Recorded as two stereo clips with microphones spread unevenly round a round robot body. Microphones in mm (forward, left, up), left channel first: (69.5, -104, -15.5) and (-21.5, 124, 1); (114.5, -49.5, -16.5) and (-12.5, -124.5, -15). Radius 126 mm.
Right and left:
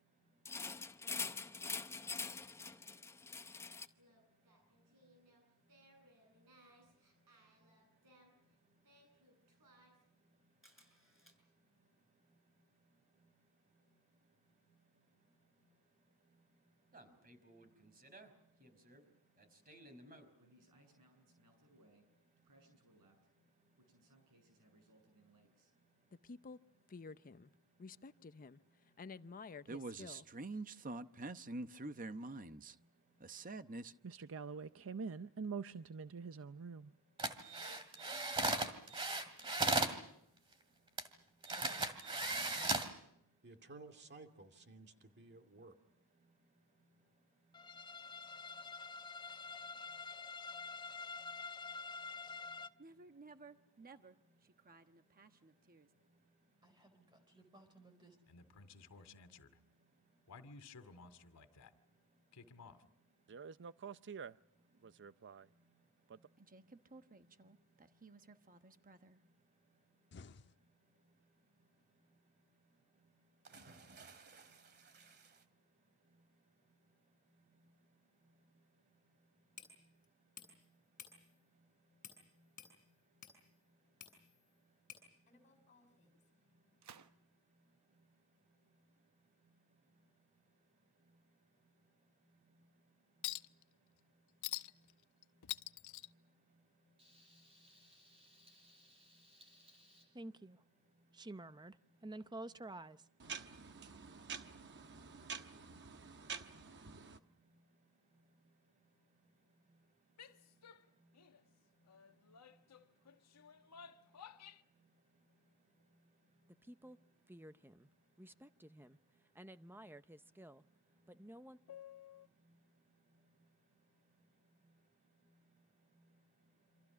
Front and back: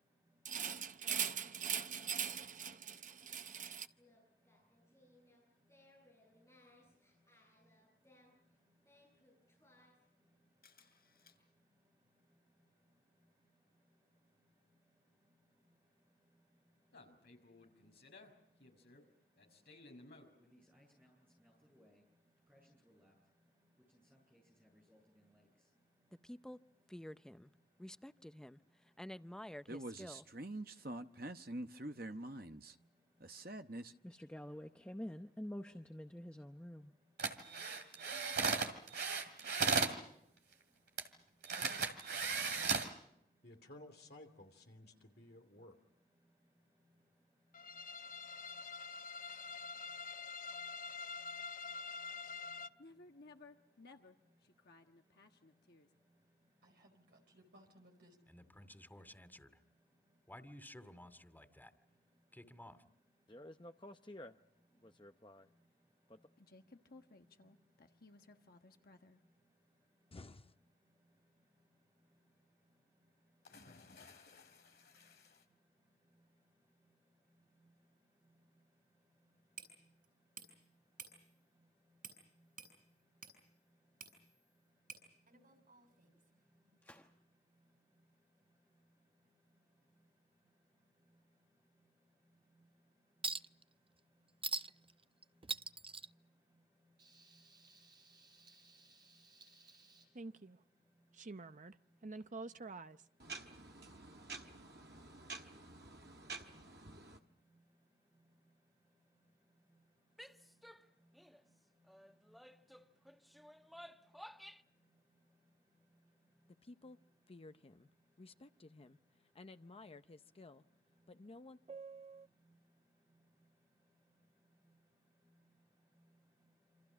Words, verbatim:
Some people would consider, he observed, that stealing the moat. When these ice mountains melted away, depressions were left, which in some cases have resulted in lakes. The people feared him, respected him, and admired his skill. There was a strange thought passing through their minds, a sadness. Mister Galloway came in and motioned him into his own room. The eternal cycle seems to be at work. Never, never, she cried in a passion of tears. I haven't got to the bottom of this. And the prince's horse answered, why do you serve a monster like that? Kick him off. There is no cost here, was the reply. But the Jacob told Rachel that he was her father's brother. Thank you, she murmured, and then closed her eyes. Mister Penis, I'd like to put you in my pocket. The people feared him, respected him, and admired his skill, but no one...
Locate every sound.
0.5 s a rattle: 145° right, 0.7 m
4.0 s singing: 110° left, 9.5 m
10.6 s a camera shutter: 25° left, 7.5 m
16.9 s a man speaking: 55° left, 6 m
20.4 s a man speaking: 130° left, 8 m
26.1 s a woman speaking: 50° right, 0.7 m
29.7 s a man speaking: 170° left, 0.7 m
34.0 s a woman speaking: 110° left, 0.6 m
37.2 s a drill: 175° right, 2 m
43.4 s a man speaking: 65° left, 3 m
47.5 s a violin: 5° left, 0.7 m
52.8 s a woman speaking: 55° left, 1.1 m
56.6 s a woman speaking: 175° right, 5 m
58.3 s a man speaking: 45° right, 2 m
63.3 s a man speaking: 85° left, 0.6 m
66.4 s a woman speaking: 55° left, 1.3 m
70.1 s an explosion: 20° right, 0.7 m
73.5 s a splash: 65° left, 1.8 m
79.6 s hammering: 130° right, 7.5 m
85.3 s a woman speaking: 135° right, 6.5 m
86.8 s a gunshot: 110° left, 1.2 m
93.2 s a clink: 90° right, 0.6 m
97.0 s frying: straight behind, 6.5 m
100.2 s a woman speaking: 175° right, 0.5 m
103.2 s ticking: 165° left, 1.1 m
110.2 s a woman speaking: 60° right, 1.6 m
116.5 s a woman speaking: 30° left, 0.7 m
121.7 s a piano: 100° right, 0.6 m